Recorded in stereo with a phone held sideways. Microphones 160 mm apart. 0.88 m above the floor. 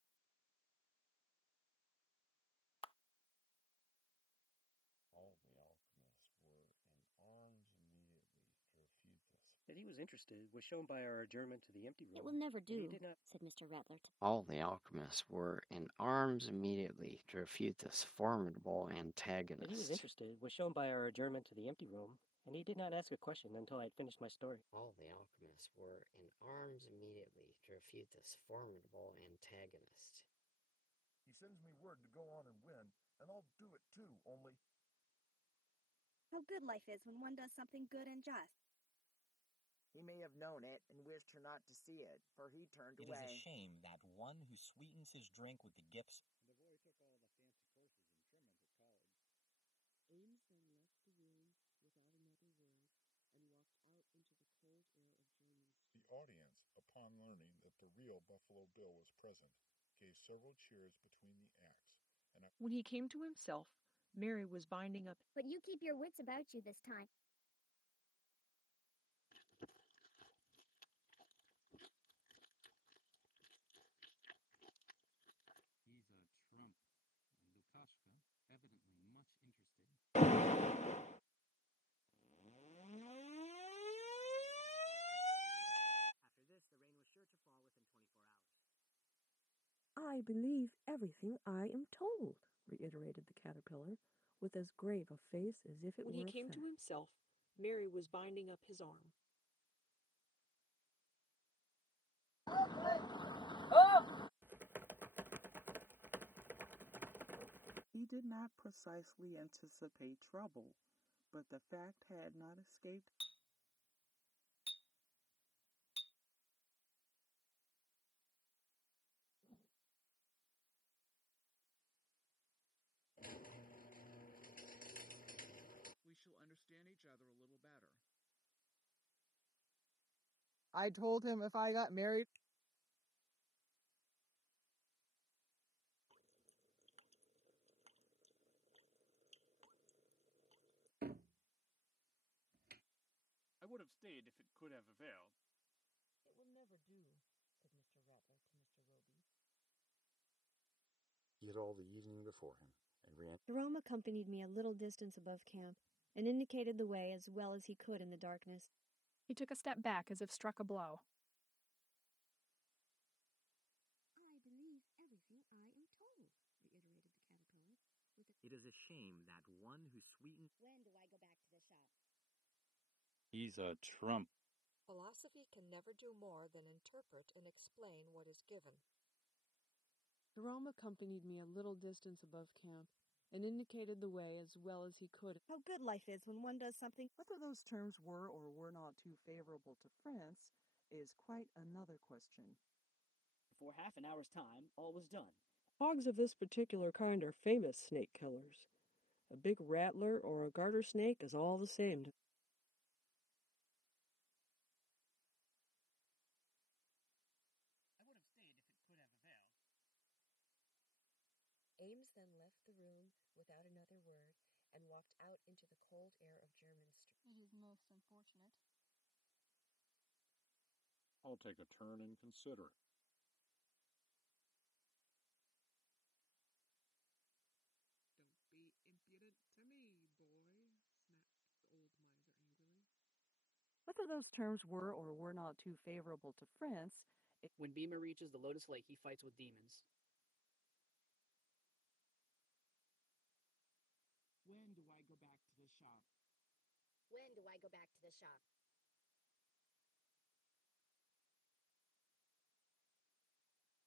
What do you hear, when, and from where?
2.8 s a camera shutter: 35° left (ahead or behind)
5.1 s a man speaking: 60° left (ahead or behind)
9.7 s a man speaking: 65° left (ahead or behind)
12.2 s a woman speaking: 35° right (ahead or behind)
14.2 s a man speaking: 5° right (ahead or behind)
19.6 s a man speaking: 35° left (ahead or behind)
24.7 s a man speaking: 65° left (ahead or behind)
31.3 s a man speaking: 15° left (ahead or behind)
36.3 s a woman speaking: 70° right (ahead or behind)
39.9 s a woman speaking: 20° left (ahead or behind)
43.0 s a man speaking: 40° left (ahead or behind)
46.4 s a man speaking: 55° left (ahead or behind)
50.1 s a woman speaking: 45° right (ahead or behind)
55.9 s a man speaking: 65° left (ahead or behind)
62.6 s a woman speaking: 5° right (ahead or behind)
65.4 s a woman speaking: 65° left (ahead or behind)
69.3 s chewing: 65° left (ahead or behind)
75.9 s a man speaking: 75° left (ahead or behind)
80.2 s an alarm: 45° left (ahead or behind)
86.2 s a man speaking: 15° left (ahead or behind)
90.0 s a woman speaking: 15° left (ahead or behind)
96.0 s a woman speaking: 45° left (ahead or behind)
102.5 s a shout: 25° left (ahead or behind)
104.4 s typing on a keyboard: 10° right (ahead or behind)
107.9 s a woman speaking: 20° right (ahead or behind)
113.2 s a clink: 40° left (ahead or behind)
119.4 s a whoosh: 35° left (ahead or behind)
123.2 s a squeak: 60° left (ahead or behind)
126.0 s a woman speaking: 5° left (ahead or behind)
130.7 s a woman speaking: 25° right (ahead or behind)
132.3 s a finger snap: 15° left (ahead or behind)
136.1 s dripping: 40° right (ahead or behind)
141.0 s a cupboard door: 70° right (ahead or behind)
143.6 s a man speaking: 5° left (ahead or behind)
146.2 s a woman speaking: 50° left (ahead or behind)
151.4 s a man speaking: 30° right (ahead or behind)
153.5 s a woman speaking: 50° right (ahead or behind)
159.3 s a woman speaking: centre (ahead or behind)
164.2 s a woman speaking: 65° right (ahead or behind)
168.4 s a man speaking: 10° right (ahead or behind)
170.6 s a woman speaking: 60° right (ahead or behind)
173.3 s a man speaking: 50° right (ahead or behind)
174.9 s a woman speaking: 35° right (ahead or behind)
180.4 s a woman speaking: 30° left (ahead or behind)
185.5 s a woman speaking: 50° left (ahead or behind)
187.2 s a woman speaking: 20° left (ahead or behind)
193.5 s a man speaking: 45° left (ahead or behind)
195.8 s a woman speaking: 50° left (ahead or behind)
208.0 s a man speaking: 70° left (ahead or behind)
211.8 s a woman speaking: 75° left (ahead or behind)
217.2 s a woman speaking: 25° right (ahead or behind)
221.2 s a man speaking: 35° left (ahead or behind)
228.2 s a woman speaking: 80° left
233.9 s a woman speaking: 10° left (ahead or behind)
237.6 s a man speaking: 60° right (ahead or behind)
244.4 s a woman speaking: 50° left (ahead or behind)
247.1 s a woman speaking: 80° left